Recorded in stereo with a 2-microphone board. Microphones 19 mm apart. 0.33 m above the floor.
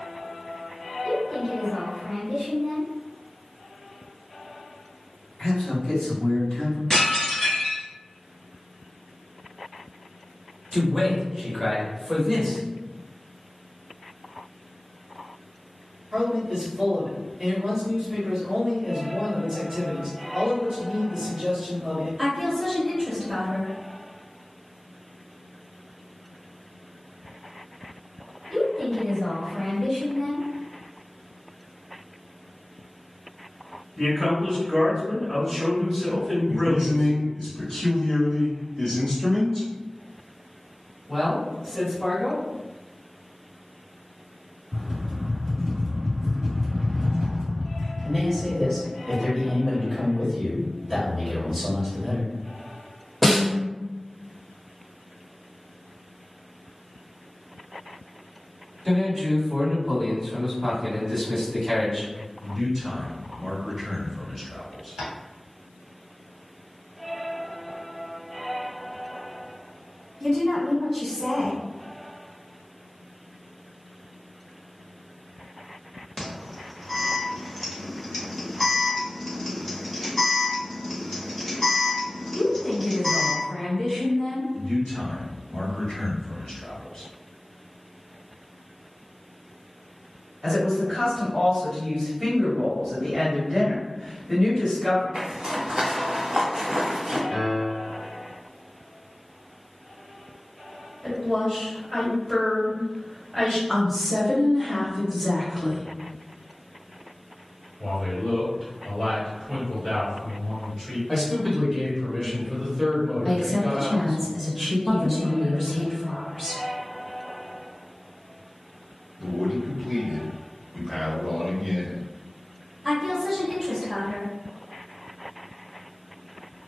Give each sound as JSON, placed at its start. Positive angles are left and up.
{"t": 1.0, "sound": "a woman speaking", "side_deg": -20, "distance_m": 1.4}
{"t": 5.4, "sound": "a man speaking", "side_deg": 35, "distance_m": 1.8}
{"t": 6.9, "sound": "dishes clattering", "side_deg": 40, "distance_m": 1.2}
{"t": 10.7, "sound": "a man speaking", "side_deg": -10, "distance_m": 0.9}
{"t": 16.1, "sound": "a man speaking", "side_deg": -25, "distance_m": 1.1}
{"t": 22.2, "sound": "a woman speaking", "side_deg": 15, "distance_m": 1.2}
{"t": 28.5, "sound": "a woman speaking", "side_deg": 30, "distance_m": 1.5}
{"t": 34.0, "sound": "a man speaking", "side_deg": 5, "distance_m": 1.7}
{"t": 36.5, "sound": "a man speaking", "side_deg": 15, "distance_m": 1.0}
{"t": 41.1, "sound": "a man speaking", "side_deg": 20, "distance_m": 1.1}
{"t": 44.7, "sound": "a rattle", "side_deg": -5, "distance_m": 1.2}
{"t": 48.0, "sound": "a man speaking", "side_deg": 0, "distance_m": 1.4}
{"t": 53.2, "sound": "a snare drum", "side_deg": 20, "distance_m": 1.3}
{"t": 58.9, "sound": "a man speaking", "side_deg": 30, "distance_m": 1.7}
{"t": 62.4, "sound": "a man speaking", "side_deg": 5, "distance_m": 0.9}
{"t": 65.0, "sound": "tapping", "side_deg": -30, "distance_m": 0.9}
{"t": 70.2, "sound": "a woman speaking", "side_deg": 20, "distance_m": 1.7}
{"t": 76.2, "sound": "an alarm", "side_deg": 10, "distance_m": 0.8}
{"t": 82.3, "sound": "a woman speaking", "side_deg": 25, "distance_m": 1.0}
{"t": 84.5, "sound": "a man speaking", "side_deg": 55, "distance_m": 1.5}
{"t": 90.4, "sound": "a woman speaking", "side_deg": 25, "distance_m": 1.5}
{"t": 95.2, "sound": "a zipper", "side_deg": -60, "distance_m": 0.5}
{"t": 97.3, "sound": "a piano", "side_deg": -10, "distance_m": 0.7}
{"t": 101.0, "sound": "a woman speaking", "side_deg": 30, "distance_m": 1.8}
{"t": 103.7, "sound": "a woman speaking", "side_deg": 15, "distance_m": 1.1}
{"t": 107.8, "sound": "a man speaking", "side_deg": 40, "distance_m": 1.7}
{"t": 111.1, "sound": "a man speaking", "side_deg": 15, "distance_m": 0.9}
{"t": 113.2, "sound": "a woman speaking", "side_deg": 5, "distance_m": 0.9}
{"t": 114.8, "sound": "a woman speaking", "side_deg": 30, "distance_m": 1.5}
{"t": 119.2, "sound": "a man speaking", "side_deg": 0, "distance_m": 0.9}
{"t": 122.8, "sound": "a woman speaking", "side_deg": -5, "distance_m": 1.0}